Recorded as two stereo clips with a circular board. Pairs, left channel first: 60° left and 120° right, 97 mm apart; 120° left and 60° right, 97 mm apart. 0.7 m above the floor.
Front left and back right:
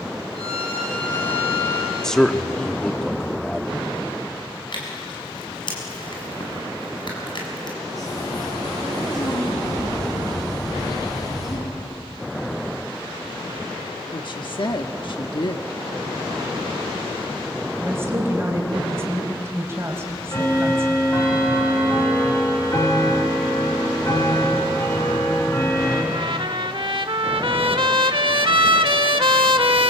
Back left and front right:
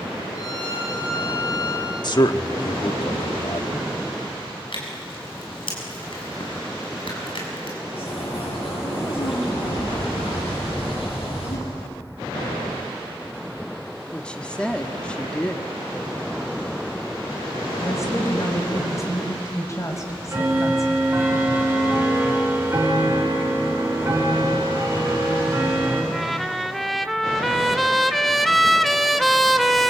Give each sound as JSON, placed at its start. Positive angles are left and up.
{"t": 0.3, "sound": "a violin", "azimuth_deg": 70, "distance_m": 8.0}
{"t": 2.0, "sound": "a man speaking", "azimuth_deg": 145, "distance_m": 1.3}
{"t": 4.7, "sound": "tearing paper", "azimuth_deg": 95, "distance_m": 6.0}
{"t": 7.8, "sound": "a bird", "azimuth_deg": 110, "distance_m": 10.0}
{"t": 14.1, "sound": "a woman speaking", "azimuth_deg": 45, "distance_m": 1.2}
{"t": 17.8, "sound": "a woman speaking", "azimuth_deg": 175, "distance_m": 4.5}
{"t": 19.9, "sound": "ticking", "azimuth_deg": 5, "distance_m": 4.5}
{"t": 26.1, "sound": "a trumpet", "azimuth_deg": -150, "distance_m": 1.1}